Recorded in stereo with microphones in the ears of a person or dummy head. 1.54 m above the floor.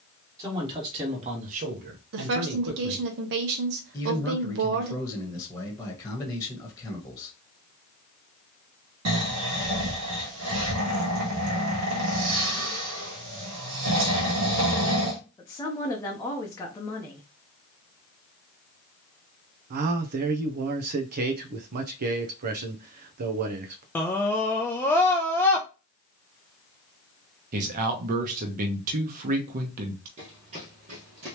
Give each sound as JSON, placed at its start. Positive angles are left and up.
{"t": 0.4, "sound": "a man speaking", "side_deg": -20, "distance_m": 1.3}
{"t": 2.1, "sound": "a woman speaking", "side_deg": -65, "distance_m": 0.8}
{"t": 3.9, "sound": "a man speaking", "side_deg": 10, "distance_m": 1.1}
{"t": 9.1, "sound": "snoring", "side_deg": -70, "distance_m": 1.2}
{"t": 15.4, "sound": "a woman speaking", "side_deg": 20, "distance_m": 0.7}
{"t": 19.7, "sound": "a man speaking", "side_deg": -45, "distance_m": 0.6}
{"t": 23.9, "sound": "a scream", "side_deg": 15, "distance_m": 0.5}
{"t": 27.5, "sound": "a man speaking", "side_deg": -50, "distance_m": 0.9}
{"t": 30.2, "sound": "running footsteps", "side_deg": -30, "distance_m": 1.7}